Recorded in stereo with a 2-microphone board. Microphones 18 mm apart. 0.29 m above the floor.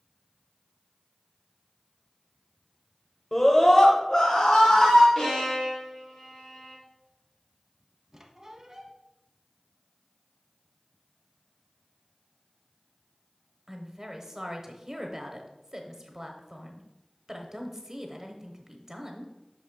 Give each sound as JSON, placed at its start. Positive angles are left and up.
{"t": 3.3, "sound": "a scream", "side_deg": 20, "distance_m": 0.9}
{"t": 5.2, "sound": "a violin", "side_deg": 50, "distance_m": 2.5}
{"t": 8.1, "sound": "a squeak", "side_deg": -25, "distance_m": 0.9}
{"t": 13.7, "sound": "a woman speaking", "side_deg": -25, "distance_m": 0.9}